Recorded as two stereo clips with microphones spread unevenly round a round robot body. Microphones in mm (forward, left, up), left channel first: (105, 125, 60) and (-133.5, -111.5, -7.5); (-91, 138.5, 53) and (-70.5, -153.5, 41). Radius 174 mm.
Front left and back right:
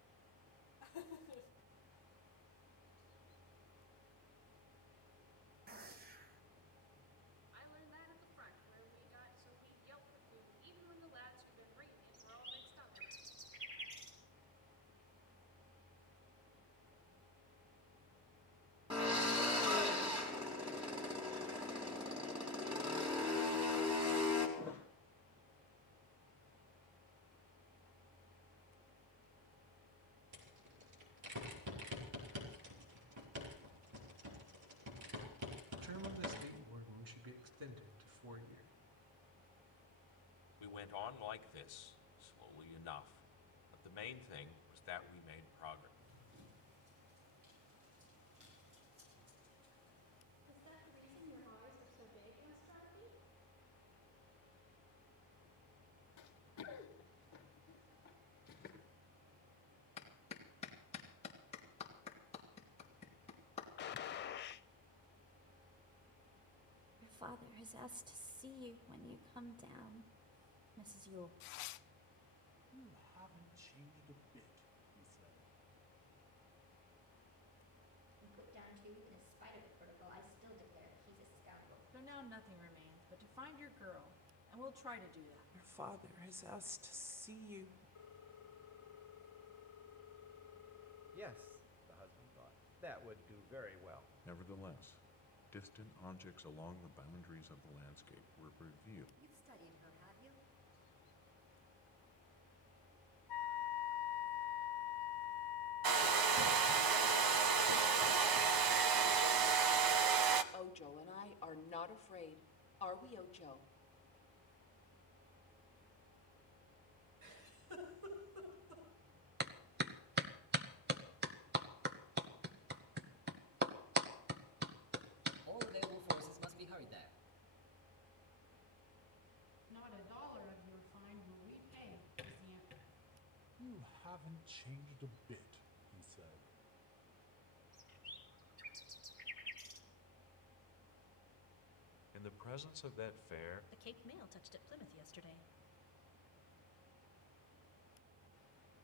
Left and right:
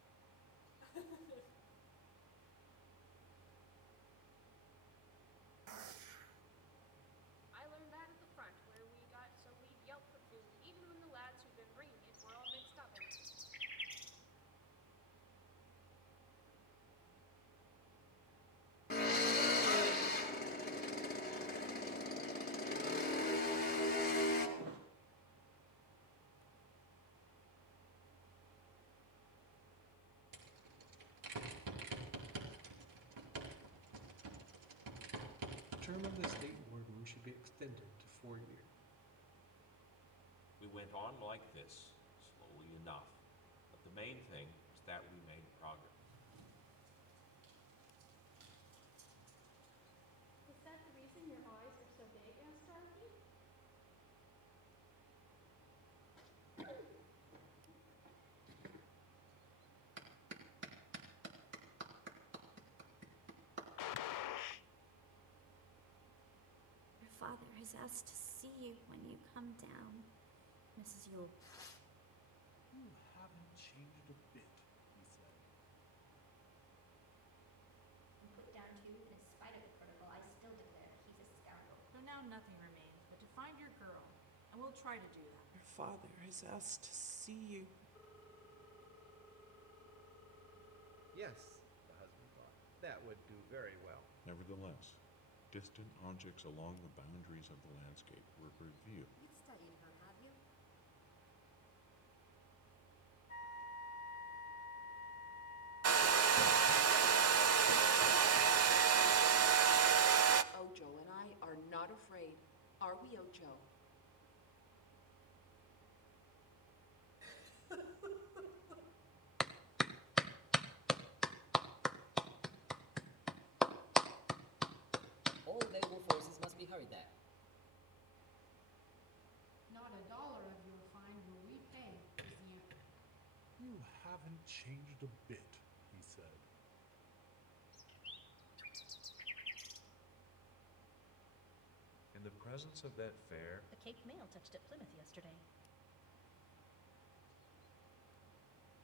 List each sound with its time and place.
0.8 s laughter: 65° left, 1.4 m
5.7 s a gunshot: 80° right, 1.0 m
7.5 s a woman speaking: 170° right, 4.5 m
12.1 s a bird: 170° right, 7 m
18.9 s a drill: 150° left, 4.5 m
24.6 s a thud: 50° right, 4.5 m
30.3 s a rattle: 95° right, 5.5 m
35.7 s a man speaking: 145° right, 3.5 m
40.6 s a man speaking: 25° left, 1.8 m
46.0 s running footsteps: 80° right, 9 m; by 51.5 s 50° right, 13.5 m
50.5 s a woman speaking: straight behind, 7 m
56.2 s running footsteps: 5° left, 2 m; by 58.8 s 20° right, 5 m
60.0 s a clap: 30° right, 3.5 m
63.8 s a gunshot: 110° left, 0.5 m
67.0 s a woman speaking: 75° right, 1.3 m
71.4 s tearing paper: 15° left, 0.6 m
72.7 s a man speaking: 150° left, 2 m
78.2 s a woman speaking: 75° right, 8 m
81.9 s a woman speaking: 60° right, 3 m
85.5 s a woman speaking: 90° right, 1.2 m
88.0 s a ringtone: 5° left, 2.5 m
91.1 s a man speaking: 70° right, 1.0 m
94.2 s a man speaking: 140° left, 1.2 m
99.2 s a woman speaking: 165° left, 4.5 m
103.3 s a flute: 35° left, 1.3 m
105.8 s a hair dryer: 125° right, 1.1 m
110.5 s a woman speaking: 120° left, 1.8 m
117.2 s a giggle: 165° right, 7 m
119.4 s a clap: 175° right, 1.2 m
125.5 s a man speaking: 150° right, 2 m
129.7 s a woman speaking: 160° right, 9 m
131.7 s a drawer: 65° right, 4 m
133.6 s a man speaking: 95° right, 1.0 m
137.7 s a bird: 165° left, 2.5 m
142.1 s a man speaking: 55° left, 1.1 m
143.7 s a woman speaking: straight ahead, 1.5 m